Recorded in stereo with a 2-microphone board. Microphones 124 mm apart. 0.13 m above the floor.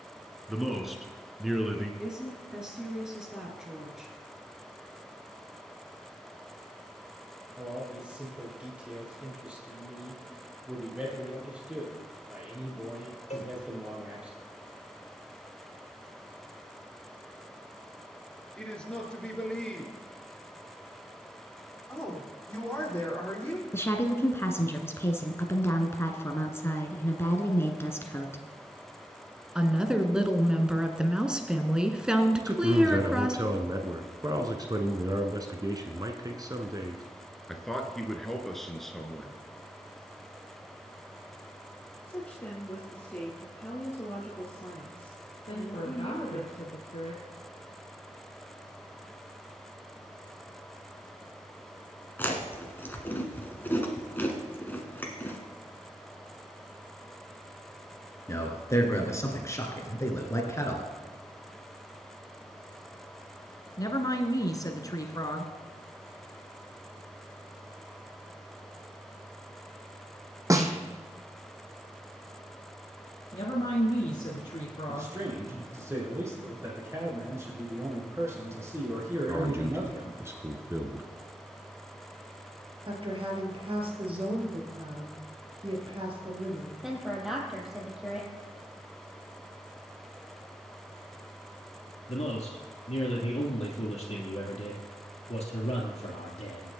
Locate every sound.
0.5 s a man speaking: centre (ahead or behind), 1.8 m
2.0 s a woman speaking: 5° right (ahead or behind), 2.5 m
7.6 s a man speaking: 10° right (ahead or behind), 4 m
13.3 s a cowbell: 65° left (ahead or behind), 2.5 m
18.6 s a man speaking: 10° left (ahead or behind), 2.5 m
21.9 s a woman speaking: 15° left (ahead or behind), 5 m
23.7 s a woman speaking: 20° left (ahead or behind), 1.5 m
29.6 s a woman speaking: 5° right (ahead or behind), 1.3 m
32.3 s a man speaking: 30° right (ahead or behind), 1.2 m
37.5 s a man speaking: centre (ahead or behind), 1.7 m
42.1 s a woman speaking: 15° left (ahead or behind), 2.5 m
45.5 s a woman speaking: 50° left (ahead or behind), 2.5 m
52.2 s chewing: 15° left (ahead or behind), 1.7 m
58.3 s a man speaking: 25° left (ahead or behind), 2 m
63.8 s a woman speaking: 30° left (ahead or behind), 1.4 m
70.5 s a snare drum: 25° right (ahead or behind), 1.3 m
73.3 s a woman speaking: 35° left (ahead or behind), 1.9 m
74.9 s a man speaking: 20° right (ahead or behind), 5 m
79.3 s a man speaking: 20° right (ahead or behind), 1.6 m
82.9 s a woman speaking: 45° right (ahead or behind), 3 m
86.8 s a woman speaking: 5° right (ahead or behind), 3.5 m
92.1 s a man speaking: 50° left (ahead or behind), 2.5 m